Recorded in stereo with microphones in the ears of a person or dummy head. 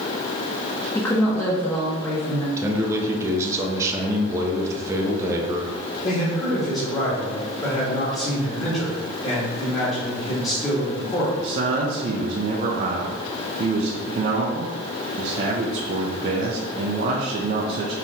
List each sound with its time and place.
0.9 s a woman speaking: 10° left (ahead or behind), 1.5 m
2.6 s a man speaking: 15° right (ahead or behind), 0.7 m
6.0 s a man speaking: 25° left (ahead or behind), 1.6 m
11.4 s a man speaking: 45° right (ahead or behind), 0.6 m